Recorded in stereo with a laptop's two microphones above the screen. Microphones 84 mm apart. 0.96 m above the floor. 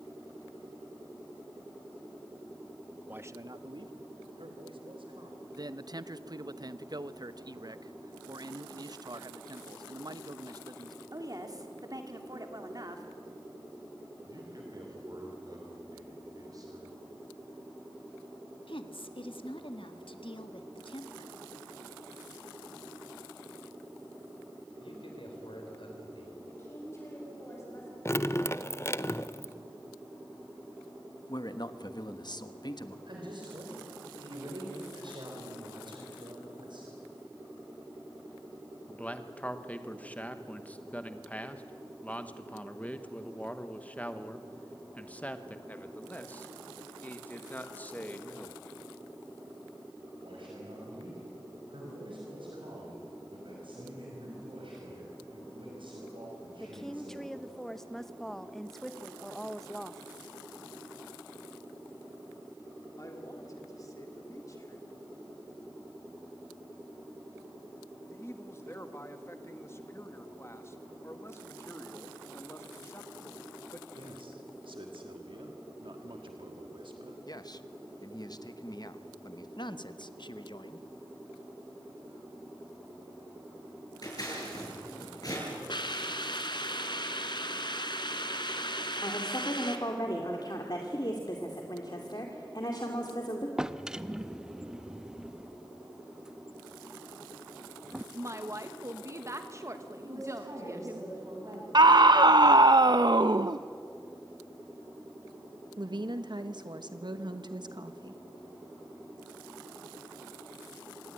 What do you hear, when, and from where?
3.1 s a man speaking: 20° right (ahead or behind), 1.0 m; by 5.4 s 85° right, 4 m
5.5 s a man speaking: 50° right (ahead or behind), 0.8 m
11.1 s a woman speaking: 45° right (ahead or behind), 1.9 m
14.2 s a man speaking: 45° right (ahead or behind), 3 m
18.7 s a woman speaking: 75° left (ahead or behind), 1.6 m
24.8 s a man speaking: 75° left (ahead or behind), 3.5 m
26.5 s a woman speaking: 30° left (ahead or behind), 6.5 m
28.1 s dripping: 30° left (ahead or behind), 0.7 m
31.3 s a man speaking: 55° left (ahead or behind), 1.3 m
33.1 s a man speaking: 65° right (ahead or behind), 4.5 m
38.9 s a man speaking: 15° left (ahead or behind), 1.0 m
45.7 s a man speaking: 20° left (ahead or behind), 1.2 m
50.2 s a man speaking: 75° right (ahead or behind), 5.5 m
56.6 s a woman speaking: 5° left (ahead or behind), 0.8 m
63.0 s a man speaking: 40° left (ahead or behind), 1.9 m
68.1 s a man speaking: 30° left (ahead or behind), 1.2 m
73.9 s a man speaking: 75° right (ahead or behind), 1.4 m
77.2 s a man speaking: 50° left (ahead or behind), 0.9 m
79.6 s a man speaking: 60° left (ahead or behind), 0.9 m
84.0 s scissors: 45° left (ahead or behind), 8 m
85.7 s a hiss: 60° left (ahead or behind), 1.8 m
89.0 s a woman speaking: 50° left (ahead or behind), 2 m
93.6 s a drawer: 10° right (ahead or behind), 0.6 m
98.1 s a woman speaking: 35° right (ahead or behind), 1.2 m
100.0 s a woman speaking: 45° right (ahead or behind), 8.5 m
101.7 s a scream: 55° right (ahead or behind), 0.6 m
105.8 s a woman speaking: 55° right (ahead or behind), 1.3 m